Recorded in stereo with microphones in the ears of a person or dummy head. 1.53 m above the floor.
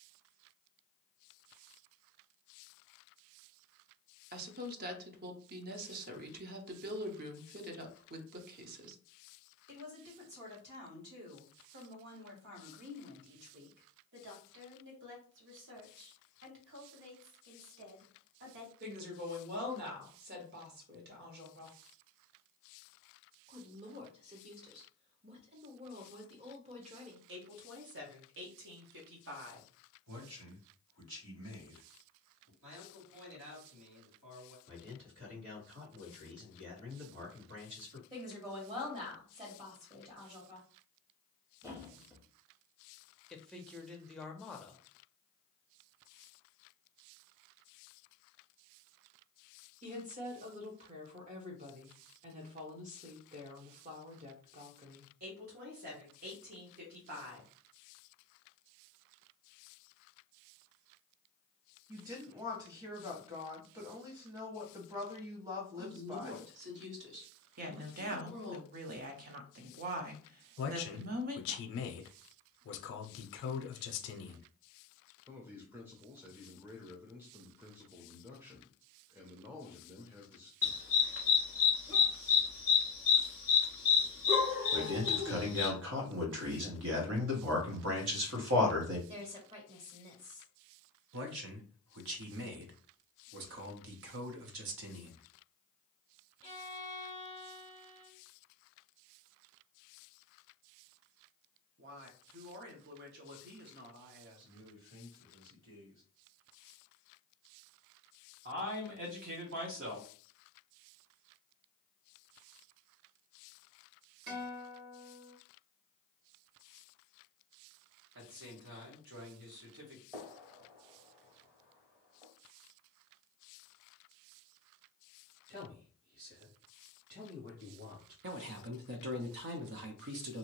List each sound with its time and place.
4.3 s a woman speaking: 55° right (ahead or behind), 0.7 m
9.7 s a woman speaking: 55° right (ahead or behind), 1.5 m
14.1 s a woman speaking: 70° right (ahead or behind), 1.3 m
18.8 s a woman speaking: 55° right (ahead or behind), 1.5 m
23.5 s a woman speaking: 30° right (ahead or behind), 0.9 m
27.3 s a woman speaking: 65° right (ahead or behind), 1.1 m
30.1 s a man speaking: 80° right, 1.4 m
32.6 s a man speaking: 80° right, 2 m
34.7 s a man speaking: 85° right, 1.9 m
38.1 s a woman speaking: 35° right (ahead or behind), 1.5 m
41.6 s a thud: 15° right (ahead or behind), 1.0 m
43.3 s a man speaking: 5° left (ahead or behind), 0.6 m
49.8 s a woman speaking: 35° right (ahead or behind), 0.8 m
55.2 s a woman speaking: 50° right (ahead or behind), 1.1 m
61.9 s a woman speaking: 20° right (ahead or behind), 1.1 m
65.7 s a woman speaking: 70° right (ahead or behind), 1.5 m
67.6 s a woman speaking: 50° right (ahead or behind), 0.7 m
70.6 s a man speaking: 70° left (ahead or behind), 0.5 m
75.3 s a man speaking: 10° right (ahead or behind), 0.6 m
80.6 s a dog barking: 10° right (ahead or behind), 1.4 m
84.7 s a man speaking: 70° right (ahead or behind), 1.1 m
89.1 s a woman speaking: 25° right (ahead or behind), 1.1 m
91.1 s a man speaking: 60° right (ahead or behind), 0.7 m
96.4 s a violin: 30° right (ahead or behind), 1.1 m
101.8 s a man speaking: 55° right (ahead or behind), 0.8 m
104.4 s a man speaking: 70° right (ahead or behind), 2.0 m
108.5 s a man speaking: 45° right (ahead or behind), 1.0 m
114.3 s a guitar: 55° right (ahead or behind), 1.6 m
118.2 s a man speaking: 60° right (ahead or behind), 1.3 m
120.1 s a gunshot: 25° right (ahead or behind), 1.5 m
125.5 s a man speaking: 40° right (ahead or behind), 1.4 m
128.2 s a man speaking: 55° right (ahead or behind), 0.5 m